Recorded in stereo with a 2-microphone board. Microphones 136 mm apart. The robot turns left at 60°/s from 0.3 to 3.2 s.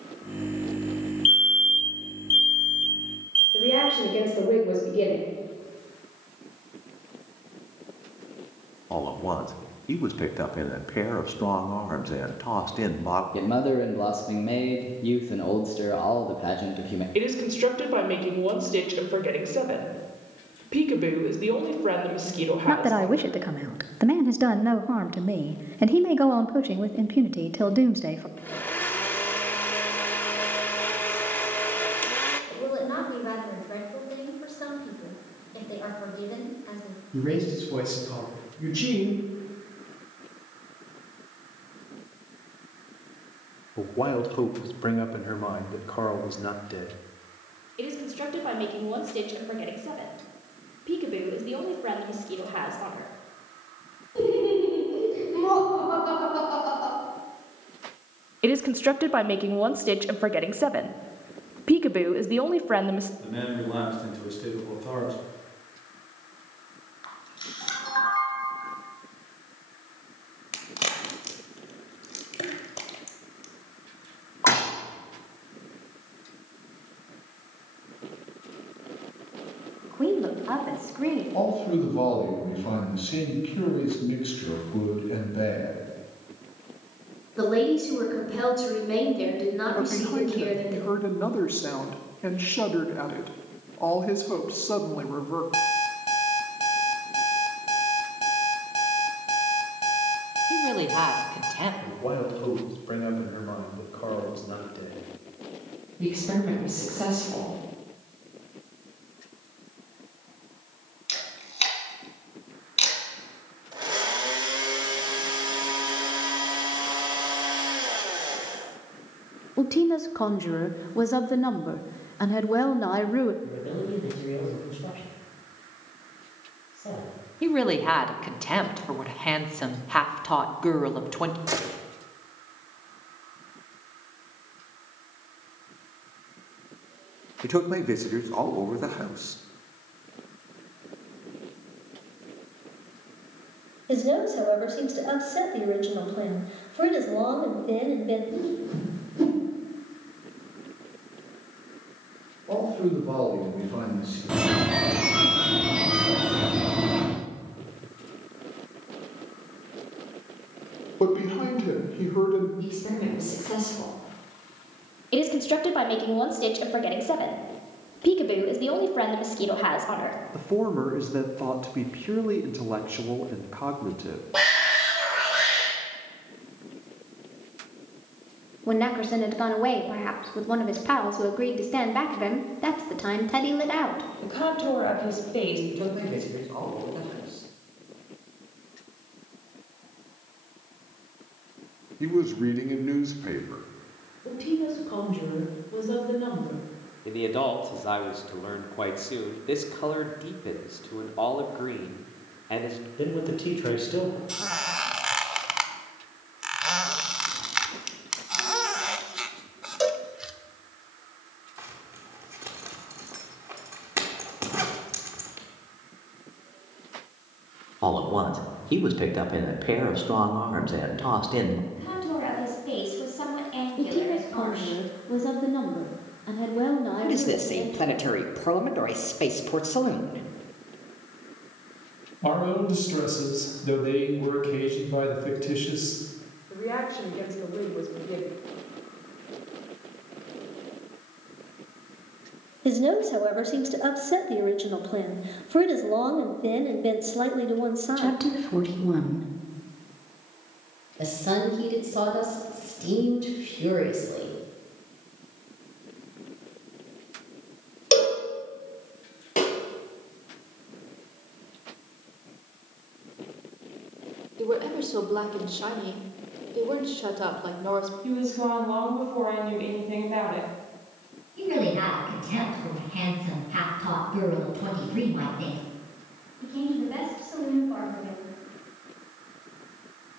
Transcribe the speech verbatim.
The reaction against the Whig was beginning. All at once, he was picked up in a pair of strong arms and tossed in bodily. Yet mother and blossoming maid, youth and oldster, all the pageant of humanity. It is constructed by making one stitch and forgetting seven. Peekaboo is the only friend the mosquito has. Not that I wish it to come out. The man has done no harm to me, and he may go on poaching with impunity till doomsday. For Will it not be rather a dreadful thing for some people if they are forgiven as a... He raised his voice and called, Eugene! A wild hope sprang up in her mind that Carl was not dead. It is constructed by making one stitch and forgetting seven. Peekaboo is the only friend the mosquito has on her. It is constructed by making one stitch and forgetting seven. Peekaboo is the only friend the mosquito... The man relapsed into a state of lethargy. Queen looked up and screamed. All through the volume we find the same curious mixture of good and bad. The ladies who were compelled to remain there did not but receive the care that they... He heard another sound and shuddered at it. All his hopes suddenly reversed. He really had contempt. A wild hope sprang up in her mind that Carl was not dead. The experiment was successful. Ultina's conjurer was of the number, and had well nigh ruined the ability of materials of construction. Seven. He really had a contempt for what a handsome, half-taught girl of twenty... I took my visitors all over the house. His nose, however, seems to upset the original plan, for it is long and thin and bent... All through the volume we find this. But behind him he heard a... The experiment was successful. It is constructed by making one stitch and forgetting seven. Peekaboo is the only friend the mosquito has on Earth. The former is then thought to be purely intellectual and cognitive. When Nackerson had gone away, perhaps with one of his pals who agreed to stand back of him, that's the time Teddy lit out. The contour of his face took my visitors all over the house. He was reading a newspaper. Ultina's conjurer was of the number. In the adult, as I was to learn quite soon, this color deepens to an olive green, and is... Then with the tea tray still... All at once, he was picked up in a pair of strong arms and tossed in. The contour of his face was somewhat angular. Ultina's conjurer was of the number, and had well nigh... What is this, a planetary parliament or a spaceport saloon? Our own distresses, though they were occasioned by the fictitious... The reaction against the Whig was beginning. His nose, however, seems to upset the original plan, for it is long and thin and bent slightly to one side. Chapter forty-one. The sun-heated sawdust steamed furiously. They were ever so black and shiny. They weren't shut up like Norris. He was gone long before I knew anything about it. He really had a contempt for a handsome, half-taught girl of twenty-three might think. Became the best saloon bartender.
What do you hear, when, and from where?
1.2 s a fire alarm: 75° right, 2 m; by 4.1 s 170° left, 2 m
3.5 s a woman speaking: 70° left (ahead or behind), 1.9 m
8.9 s a man speaking: 25° left (ahead or behind), 0.9 m
13.3 s a man speaking: 45° left (ahead or behind), 0.9 m
17.1 s a woman speaking: 65° right (ahead or behind), 1.9 m
22.7 s a woman speaking: 15° right (ahead or behind), 0.6 m
28.4 s a blender: 15° left (ahead or behind), 0.7 m
32.5 s a woman speaking: 25° left (ahead or behind), 3 m
37.1 s a man speaking: 25° right (ahead or behind), 4 m
43.8 s a man speaking: 40° left (ahead or behind), 1.1 m
47.8 s a woman speaking: 55° right (ahead or behind), 1.8 m
54.1 s laughter: 25° left (ahead or behind), 5 m
58.4 s a woman speaking: 15° right (ahead or behind), 0.6 m
63.2 s a man speaking: centre (ahead or behind), 4 m
67.0 s a camera shutter: 35° left (ahead or behind), 2 m
70.5 s a crack: 55° left (ahead or behind), 1.4 m
74.5 s a thud: 20° left (ahead or behind), 1.7 m
79.8 s a woman speaking: 15° right (ahead or behind), 1.4 m
81.3 s a man speaking: 50° left (ahead or behind), 3 m
87.4 s a woman speaking: centre (ahead or behind), 5 m
89.8 s a woman speaking: 15° left (ahead or behind), 1.2 m
95.5 s an alarm clock: 45° left (ahead or behind), 2.0 m
100.5 s a woman speaking: 45° right (ahead or behind), 1.0 m
101.8 s a man speaking: 45° left (ahead or behind), 2.5 m
106.0 s a woman speaking: 10° right (ahead or behind), 3 m
111.1 s a camera shutter: 50° left (ahead or behind), 2.5 m
113.7 s a blender: 30° right (ahead or behind), 1.3 m
119.6 s a woman speaking: 25° left (ahead or behind), 0.8 m
123.4 s a man speaking: 70° left (ahead or behind), 3 m
127.4 s a woman speaking: 5° left (ahead or behind), 1.0 m
131.5 s a gunshot: 25° right (ahead or behind), 1.0 m
137.4 s a man speaking: 20° right (ahead or behind), 1.0 m
143.9 s a woman speaking: 50° right (ahead or behind), 2.5 m
148.3 s a whoosh: 25° right (ahead or behind), 5.5 m
152.5 s a man speaking: 35° right (ahead or behind), 2.5 m
154.3 s a phone ringing: 5° right (ahead or behind), 0.7 m
161.0 s a woman speaking: 60° left (ahead or behind), 1.9 m
162.6 s a woman speaking: 45° left (ahead or behind), 2.5 m
165.1 s a woman speaking: 40° left (ahead or behind), 1.5 m
170.3 s a man speaking: 15° right (ahead or behind), 1.0 m
174.3 s a shout: 5° right (ahead or behind), 1.7 m
178.7 s a woman speaking: 10° left (ahead or behind), 1.0 m
184.2 s a woman speaking: 40° left (ahead or behind), 2.5 m
185.7 s a man speaking: 40° right (ahead or behind), 3 m
192.0 s a man speaking: 25° right (ahead or behind), 0.9 m
194.2 s a woman speaking: 65° left (ahead or behind), 3 m
197.1 s a man speaking: 45° left (ahead or behind), 1.3 m
203.0 s a man speaking: 40° left (ahead or behind), 2 m
204.3 s a squeak: 5° right (ahead or behind), 0.9 m
209.8 s a cowbell: centre (ahead or behind), 0.9 m
211.6 s a zipper: 20° right (ahead or behind), 1.6 m
217.8 s a man speaking: 35° right (ahead or behind), 1.5 m
221.7 s a woman speaking: 45° left (ahead or behind), 4.5 m
223.8 s a woman speaking: 45° left (ahead or behind), 1.3 m
227.0 s a man speaking: 55° left (ahead or behind), 1.0 m
232.2 s a man speaking: 75° left (ahead or behind), 3 m
236.5 s a woman speaking: 25° left (ahead or behind), 3 m
242.7 s a woman speaking: 45° right (ahead or behind), 1.1 m
248.0 s a woman speaking: centre (ahead or behind), 1.3 m
251.0 s a woman speaking: 70° right (ahead or behind), 2.5 m
257.9 s a cowbell: 70° left (ahead or behind), 2 m
259.4 s a snare drum: 75° left (ahead or behind), 2.5 m
264.4 s a woman speaking: 40° right (ahead or behind), 1.4 m
268.0 s a woman speaking: 60° right (ahead or behind), 3.5 m
271.4 s a woman speaking: 75° right (ahead or behind), 6 m
276.4 s a woman speaking: 10° right (ahead or behind), 5 m